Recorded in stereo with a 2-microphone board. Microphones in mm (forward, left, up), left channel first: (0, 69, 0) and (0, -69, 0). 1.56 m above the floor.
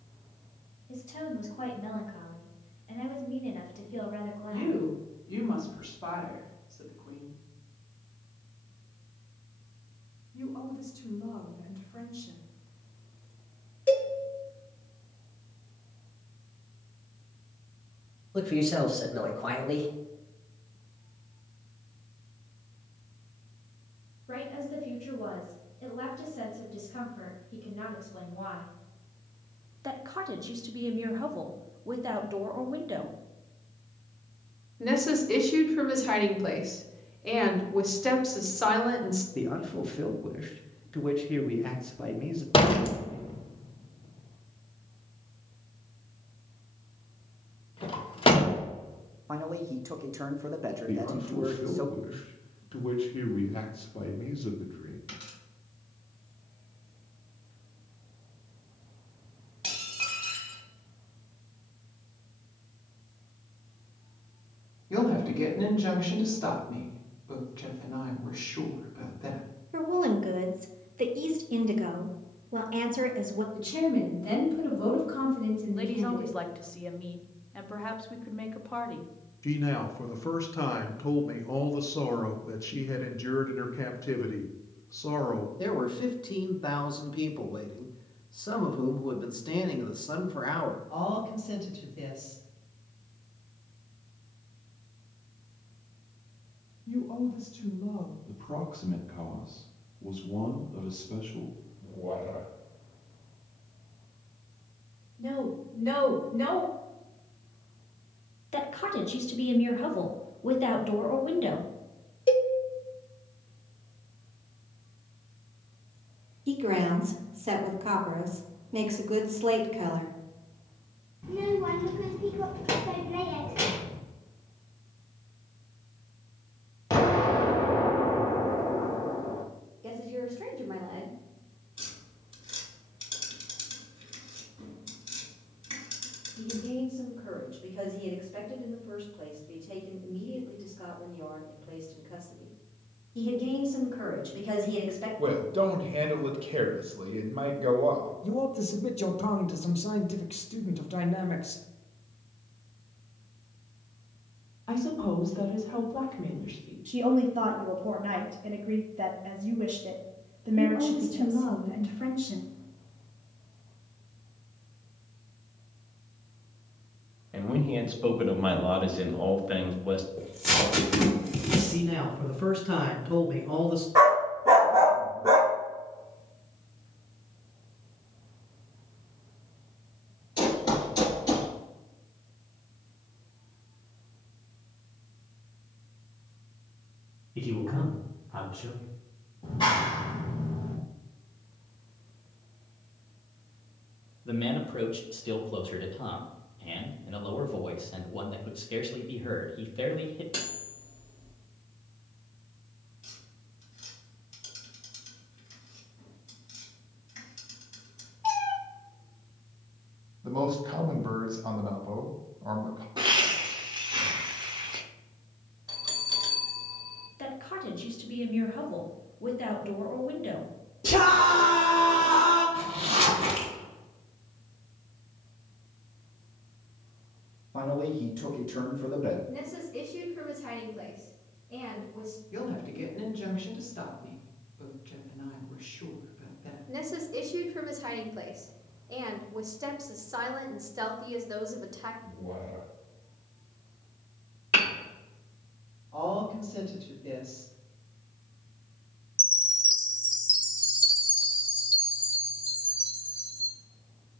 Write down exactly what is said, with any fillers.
His tone was quite melancholy, and I was mean enough to feel rather glad. You must perspire," said the queen. Look for yourself, said Miller quietly. Bright as the future was, it left a sense of discomfort he could not explain why. That cottage used to be a mere hovel, without door or window. Nessus issued from his hiding place, and, with steps as silent and The unfulfilled wish, to which he reacts by means of Finally, he took a turn for the better the that endured so wish, to which he reacts by means of the dream. You'll have to get an injunction to stop me. Both Jeff and I were sure about that. For woolen goods, the East Indigo will answer as well. The chairman then put a vote of confidence in the Ladies candidate. Always like to see a meet, and perhaps we could make a party. She now, for the first time, told me all the sorrow that she had endured in her captivity. Sorrow. There were fifteen thousand people waiting, some of whom who had been standing in the sun for hours. All consented to this. You owe this to love. The proximate cause was one of a special water. No, no, no! That cottage used to be a mere hovel, without door or window. Egrams, set with copperas, makes a good slate color. No one because people don't lay eggs. Guesses you're a stranger, my lad. He had gained some courage because he had expected in the first place to be taken immediately to Scotland Yard and placed in custody. He had gained some courage because he had expected... Well, don't handle it carelessly. It might go off. You ought to submit your tongue to some scientific student of dynamics. I suppose that is how blackmailers speak. She only thought you a poor knight and agreed that, as you wished it, the marriage should be to love and friendship. And when he had spoken of my lot as in all things blessed... She now, for the first time, told me all this... If you will come, I will show you. The man approached still closer to Tom, and, in a lower voice and one that could scarcely be heard, he fairly hit... The most common birds on the Malpo are macaws. That cottage used to be a mere hovel, without door or window. Finally, he took a turn for the better. Nessus issued from his hiding place, and was... You'll have to get an injunction to stop me. Both Jeff and I were sure about that. Nessus issued from his hiding place, and, with steps as silent and stealthy as those of a tac... Water. All consented to this.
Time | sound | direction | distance
0.9 | a woman speaking | 60° left (ahead or behind) | 1.0 m
4.5 | a woman speaking | 30° left (ahead or behind) | 1.5 m
10.3 | a woman speaking | 25° left (ahead or behind) | 1.5 m
13.9 | a cowbell | 15° left (ahead or behind) | 1.7 m
18.3 | a man speaking | 5° left (ahead or behind) | 1.5 m
24.3 | a woman speaking | 60° left (ahead or behind) | 1.2 m
29.8 | a woman speaking | 25° right (ahead or behind) | 0.5 m
34.8 | a woman speaking | centre (ahead or behind) | 1.0 m
39.4 | a man speaking | 5° left (ahead or behind) | 0.8 m
42.5 | a door slam | 40° left (ahead or behind) | 0.6 m
49.3 | a man speaking | 20° right (ahead or behind) | 0.5 m
50.9 | a man speaking | 45° left (ahead or behind) | 0.9 m
55.1 | a dropped coin | 40° left (ahead or behind) | 1.7 m
59.6 | dishes clattering | 45° right (ahead or behind) | 1.0 m
64.9 | a woman speaking | 30° left (ahead or behind) | 1.8 m
69.7 | a woman speaking | 80° right | 0.6 m
73.5 | a woman speaking | 35° left (ahead or behind) | 2.0 m
75.8 | a woman speaking | 5° left (ahead or behind) | 0.6 m
79.4 | a man speaking | 20° left (ahead or behind) | 0.6 m
85.6 | a man speaking | 35° left (ahead or behind) | 0.6 m
90.9 | a woman speaking | 60° left (ahead or behind) | 1.8 m
96.9 | a woman speaking | 50° left (ahead or behind) | 0.5 m
98.3 | a man speaking | 70° left (ahead or behind) | 1.7 m
101.8 | a man speaking | 10° left (ahead or behind) | 2.0 m
105.2 | a woman speaking | 25° left (ahead or behind) | 1.4 m
108.5 | a woman speaking | 55° left (ahead or behind) | 0.8 m
112.3 | a cowbell | 40° left (ahead or behind) | 0.6 m
116.5 | a woman speaking | 50° right (ahead or behind) | 0.7 m
121.2 | a child speaking | 15° right (ahead or behind) | 0.6 m
126.9 | an explosion | 25° left (ahead or behind) | 1.1 m
129.8 | a woman speaking | 25° right (ahead or behind) | 0.7 m
131.8 | tapping | 40° right (ahead or behind) | 1.4 m
136.4 | a woman speaking | 45° left (ahead or behind) | 1.6 m
143.2 | a woman speaking | 30° left (ahead or behind) | 2 m
145.2 | a man speaking | 45° right (ahead or behind) | 0.7 m
148.2 | a man speaking | 50° left (ahead or behind) | 0.7 m
154.7 | a woman speaking | 25° left (ahead or behind) | 1.3 m
156.8 | a woman speaking | 60° right (ahead or behind) | 0.5 m
160.6 | a woman speaking | 60° left (ahead or behind) | 2 m
167.3 | a man speaking | 10° right (ahead or behind) | 0.8 m
170.2 | tape being pulled | centre (ahead or behind) | 1.1 m
171.7 | a man speaking | centre (ahead or behind) | 1.8 m
173.9 | a dog barking | 25° right (ahead or behind) | 1.2 m
180.4 | running footsteps | 35° left (ahead or behind) | 1.8 m
187.3 | a man speaking | centre (ahead or behind) | 1.5 m
189.4 | a clap | 35° left (ahead or behind) | 1.3 m
194.2 | a man speaking | 40° left (ahead or behind) | 0.9 m
200.3 | cutlery clinking | 40° left (ahead or behind) | 1.8 m
203.0 | tapping | 55° left (ahead or behind) | 2 m
208.2 | a cat meowing | 15° left (ahead or behind) | 1.0 m
210.2 | a man speaking | 30° right (ahead or behind) | 0.9 m
213.0 | laughter | 35° right (ahead or behind) | 0.6 m
215.7 | a bell | 30° right (ahead or behind) | 0.5 m
217.2 | a woman speaking | 85° left | 1.0 m
220.8 | a scream | 55° left (ahead or behind) | 1.7 m
222.5 | a zipper | 40° right (ahead or behind) | 1.4 m
227.5 | a man speaking | 75° left (ahead or behind) | 1.4 m
229.3 | a woman speaking | centre (ahead or behind) | 1.8 m
232.3 | a woman speaking | 60° left (ahead or behind) | 1.5 m
236.7 | a woman speaking | 25° right (ahead or behind) | 0.7 m
242.0 | a man speaking | 30° left (ahead or behind) | 2.0 m
244.5 | hammering | 40° left (ahead or behind) | 2 m
245.9 | a woman speaking | 45° left (ahead or behind) | 1.7 m
249.2 | a chime | 10° right (ahead or behind) | 0.7 m